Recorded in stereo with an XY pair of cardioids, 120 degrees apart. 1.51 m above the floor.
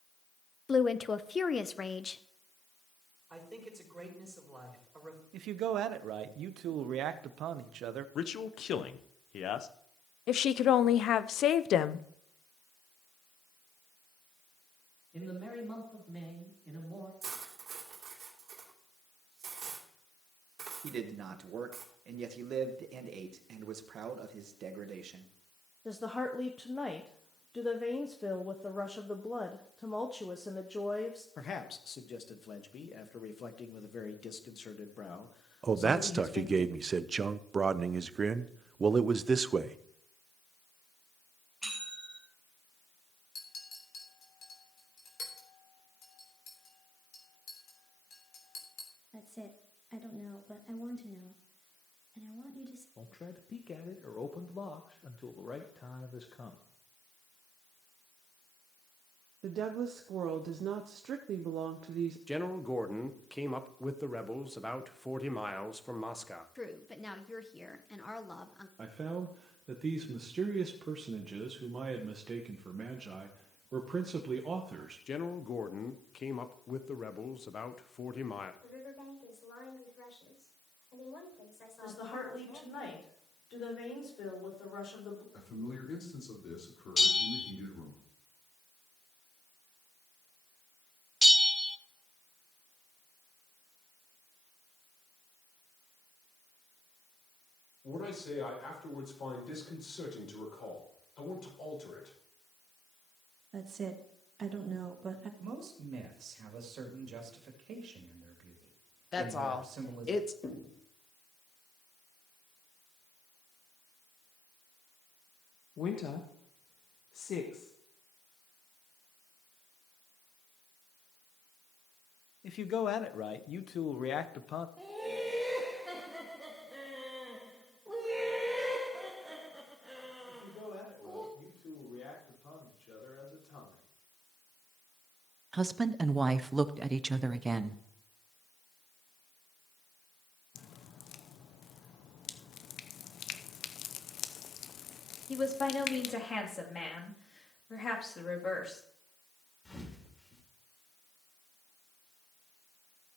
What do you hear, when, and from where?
0.7 s a woman speaking: 25° left, 0.8 m
3.3 s a man speaking: 5° right, 5 m
5.3 s a man speaking: 70° right, 0.7 m
8.2 s a man speaking: 55° left, 0.7 m
10.3 s a woman speaking: 60° left, 0.5 m
15.1 s a man speaking: 15° left, 3.5 m
17.2 s cutlery clinking: 50° right, 3 m
20.8 s a man speaking: 60° right, 1.3 m
25.9 s a woman speaking: 10° left, 0.8 m
31.4 s a man speaking: 40° left, 1.4 m
35.6 s a man speaking: 35° right, 0.6 m
41.6 s a bell: straight ahead, 3 m
43.4 s a clink: 60° left, 3 m
49.1 s a woman speaking: 5° right, 1.9 m
53.0 s a man speaking: 30° left, 1.0 m
59.4 s a woman speaking: 60° right, 0.7 m
62.3 s a man speaking: straight ahead, 0.9 m
66.5 s a woman speaking: 10° left, 1.1 m
68.8 s a man speaking: 35° right, 1.1 m
75.1 s a man speaking: 35° left, 0.8 m
78.6 s a woman speaking: 45° left, 6.5 m
81.8 s a woman speaking: 65° left, 4.5 m
85.3 s a man speaking: 50° left, 4.5 m
87.0 s a bell: 20° left, 0.8 m
91.2 s a bell: 5° right, 0.7 m
97.8 s a man speaking: 50° left, 5.5 m
103.5 s a woman speaking: 45° right, 1.8 m
105.4 s a man speaking: 65° right, 2.5 m
109.1 s a woman speaking: 35° left, 1.1 m
110.4 s a thud: 35° left, 3 m
115.8 s a woman speaking: 55° left, 1.3 m
122.4 s a man speaking: 55° left, 1.0 m
124.8 s laughter: 5° right, 1.7 m
130.3 s a man speaking: 55° left, 4.5 m
135.5 s a woman speaking: 25° right, 0.6 m
140.6 s dripping: 60° left, 0.6 m
145.3 s a woman speaking: 30° left, 3 m
149.7 s a thud: 20° left, 2.5 m